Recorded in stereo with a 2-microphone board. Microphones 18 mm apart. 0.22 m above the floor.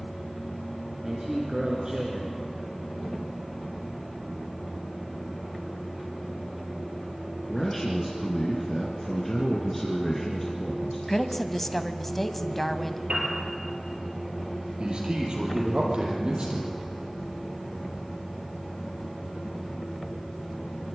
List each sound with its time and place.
1.0 s a man speaking: 30° right (ahead or behind), 3 m
7.5 s a man speaking: 15° left (ahead or behind), 2.5 m
11.1 s a woman speaking: 15° left (ahead or behind), 1.1 m
13.1 s a piano: 75° right (ahead or behind), 6.5 m
14.8 s a man speaking: 60° right (ahead or behind), 6 m